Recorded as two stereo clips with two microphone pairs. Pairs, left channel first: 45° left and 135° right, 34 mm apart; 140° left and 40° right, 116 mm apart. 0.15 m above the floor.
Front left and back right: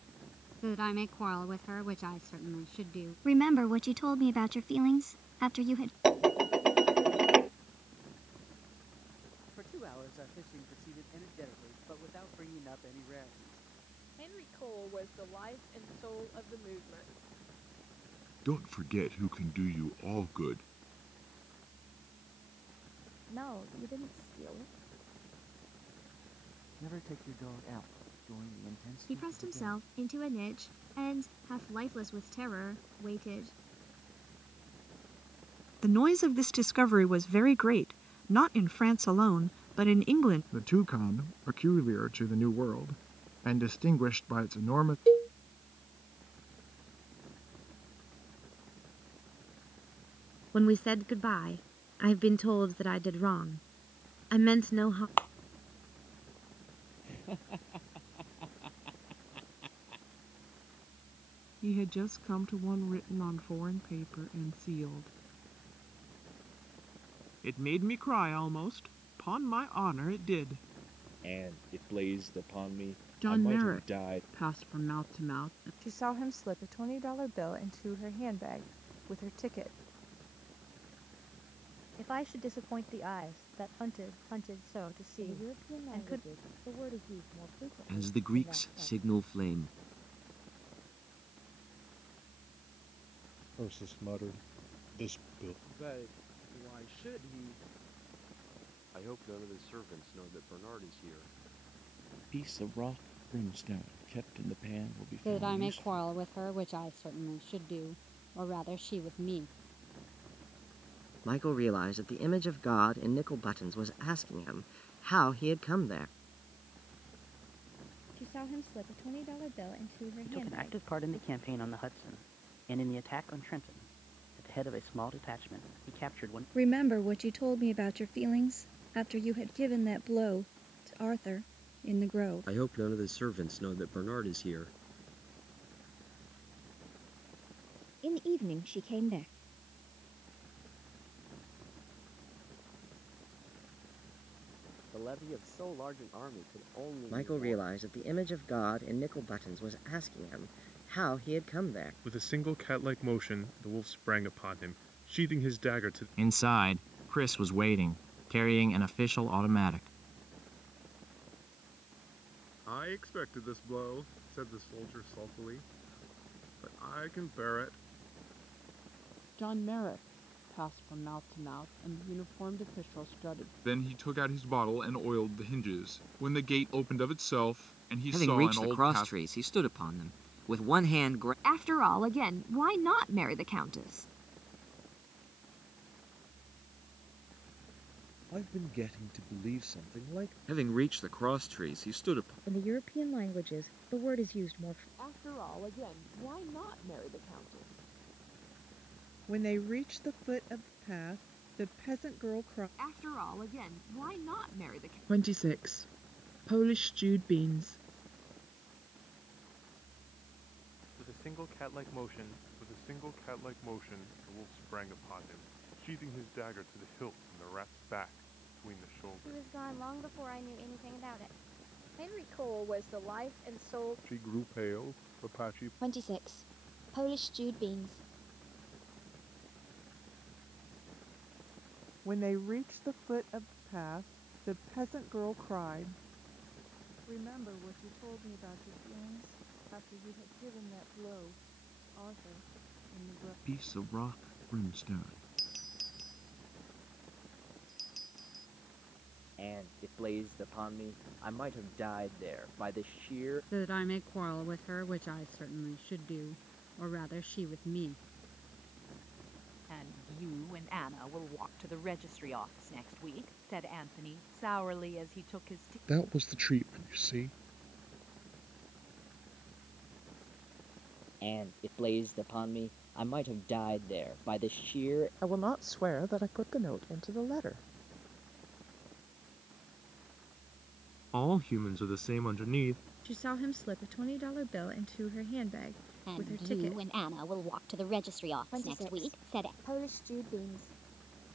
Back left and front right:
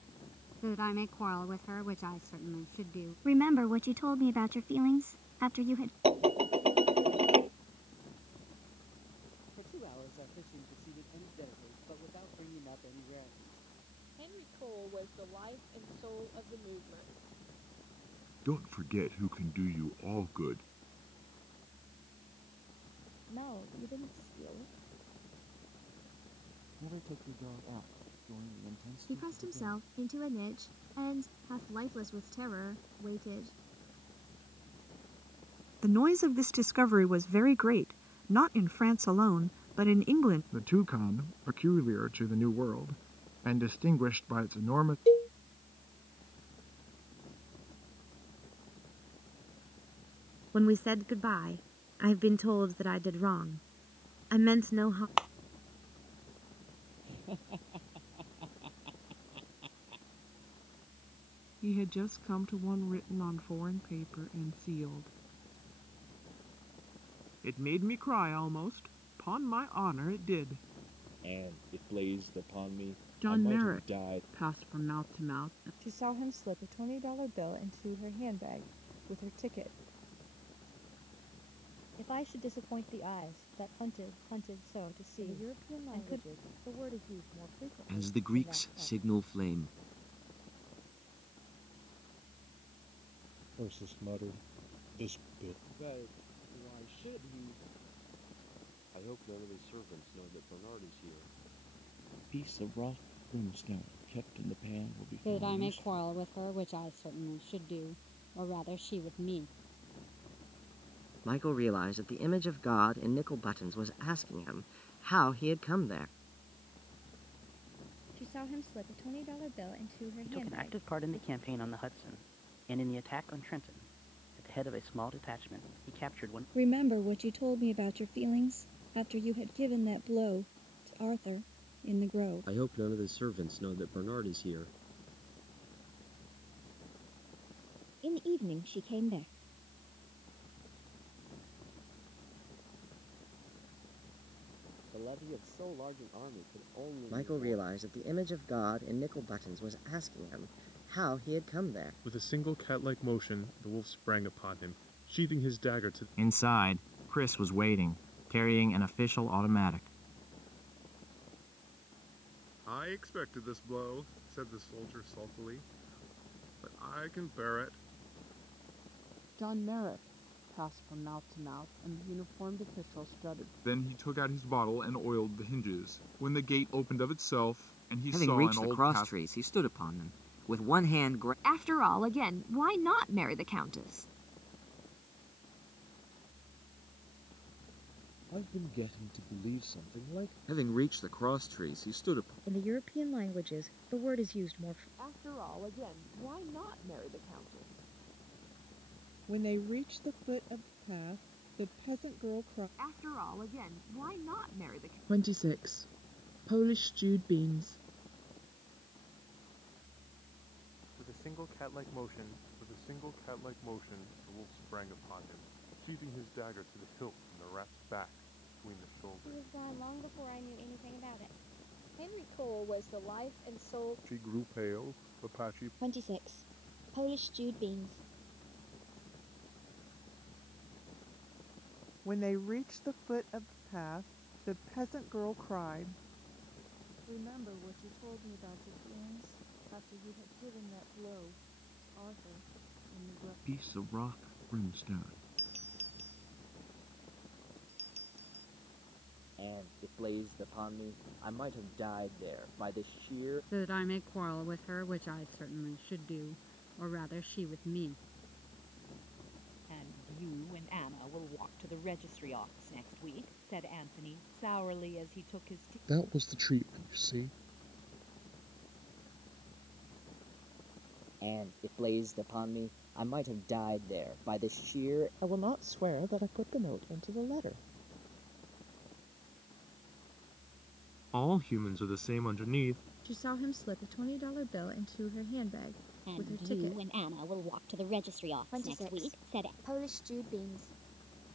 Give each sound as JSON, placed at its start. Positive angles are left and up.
{"t": 0.6, "sound": "a woman speaking", "azimuth_deg": 95}
{"t": 3.2, "sound": "a woman speaking", "azimuth_deg": -65}
{"t": 6.0, "sound": "dishes clattering", "azimuth_deg": -60}
{"t": 9.6, "sound": "a man speaking", "azimuth_deg": 115}
{"t": 14.2, "sound": "a woman speaking", "azimuth_deg": 0}
{"t": 18.4, "sound": "a man speaking", "azimuth_deg": -35}
{"t": 23.3, "sound": "a woman speaking", "azimuth_deg": 155}
{"t": 26.8, "sound": "a man speaking", "azimuth_deg": -5}
{"t": 29.1, "sound": "a woman speaking", "azimuth_deg": -65}
{"t": 35.8, "sound": "a woman speaking", "azimuth_deg": -15}
{"t": 40.5, "sound": "a man speaking", "azimuth_deg": 20}
{"t": 45.1, "sound": "a cowbell", "azimuth_deg": 115}
{"t": 50.5, "sound": "a woman speaking", "azimuth_deg": 20}
{"t": 55.2, "sound": "a camera shutter", "azimuth_deg": 40}
{"t": 57.0, "sound": "laughter", "azimuth_deg": -10}
{"t": 61.6, "sound": "a woman speaking", "azimuth_deg": 70}
{"t": 67.4, "sound": "a woman speaking", "azimuth_deg": -60}
{"t": 71.2, "sound": "a man speaking", "azimuth_deg": -65}
{"t": 73.2, "sound": "a woman speaking", "azimuth_deg": 25}
{"t": 75.8, "sound": "a woman speaking", "azimuth_deg": -40}
{"t": 82.0, "sound": "a woman speaking", "azimuth_deg": 160}
{"t": 85.2, "sound": "a woman speaking", "azimuth_deg": 50}
{"t": 87.9, "sound": "a man speaking", "azimuth_deg": 55}
{"t": 93.6, "sound": "a man speaking", "azimuth_deg": -35}
{"t": 95.6, "sound": "a woman speaking", "azimuth_deg": 115}
{"t": 98.9, "sound": "a man speaking", "azimuth_deg": 155}
{"t": 102.3, "sound": "a man speaking", "azimuth_deg": 140}
{"t": 105.2, "sound": "a woman speaking", "azimuth_deg": 115}
{"t": 111.2, "sound": "a man speaking", "azimuth_deg": 70}
{"t": 118.2, "sound": "a woman speaking", "azimuth_deg": 60}
{"t": 120.2, "sound": "a man speaking", "azimuth_deg": 60}
{"t": 126.5, "sound": "a woman speaking", "azimuth_deg": -55}
{"t": 132.5, "sound": "a man speaking", "azimuth_deg": -30}
{"t": 138.0, "sound": "a woman speaking", "azimuth_deg": -75}
{"t": 144.9, "sound": "a man speaking", "azimuth_deg": -45}
{"t": 147.1, "sound": "a man speaking", "azimuth_deg": 5}
{"t": 152.1, "sound": "a man speaking", "azimuth_deg": 170}
{"t": 156.2, "sound": "a man speaking", "azimuth_deg": 135}
{"t": 162.7, "sound": "a man speaking", "azimuth_deg": 40}
{"t": 169.4, "sound": "a woman speaking", "azimuth_deg": 20}
{"t": 173.7, "sound": "a man speaking", "azimuth_deg": 135}
{"t": 178.1, "sound": "a man speaking", "azimuth_deg": 145}
{"t": 181.4, "sound": "a woman speaking", "azimuth_deg": -120}
{"t": 188.3, "sound": "a man speaking", "azimuth_deg": 165}
{"t": 190.5, "sound": "a man speaking", "azimuth_deg": 165}
{"t": 192.5, "sound": "a woman speaking", "azimuth_deg": 40}
{"t": 195.0, "sound": "a woman speaking", "azimuth_deg": 30}
{"t": 199.3, "sound": "a woman speaking", "azimuth_deg": -65}
{"t": 202.8, "sound": "a woman speaking", "azimuth_deg": -45}
{"t": 205.1, "sound": "a woman speaking", "azimuth_deg": -75}
{"t": 211.0, "sound": "a man speaking", "azimuth_deg": 80}
{"t": 212.6, "sound": "a man speaking", "azimuth_deg": 85}
{"t": 219.2, "sound": "a woman speaking", "azimuth_deg": 130}
{"t": 222.0, "sound": "a woman speaking", "azimuth_deg": 170}
{"t": 224.1, "sound": "a man speaking", "azimuth_deg": 25}
{"t": 225.8, "sound": "a woman speaking", "azimuth_deg": -50}
{"t": 232.1, "sound": "a woman speaking", "azimuth_deg": -140}
{"t": 237.1, "sound": "a woman speaking", "azimuth_deg": -95}
{"t": 243.4, "sound": "a man speaking", "azimuth_deg": 20}
{"t": 245.4, "sound": "a doorbell", "azimuth_deg": -45}
{"t": 249.4, "sound": "a man speaking", "azimuth_deg": -90}
{"t": 253.5, "sound": "a woman speaking", "azimuth_deg": 70}
{"t": 259.7, "sound": "a woman speaking", "azimuth_deg": 135}
{"t": 265.9, "sound": "a man speaking", "azimuth_deg": -85}
{"t": 271.2, "sound": "a man speaking", "azimuth_deg": 20}
{"t": 275.2, "sound": "a woman speaking", "azimuth_deg": -40}
{"t": 281.1, "sound": "a man speaking", "azimuth_deg": 70}
{"t": 283.1, "sound": "a woman speaking", "azimuth_deg": 100}
{"t": 286.1, "sound": "a woman speaking", "azimuth_deg": -50}
{"t": 288.5, "sound": "a woman speaking", "azimuth_deg": 40}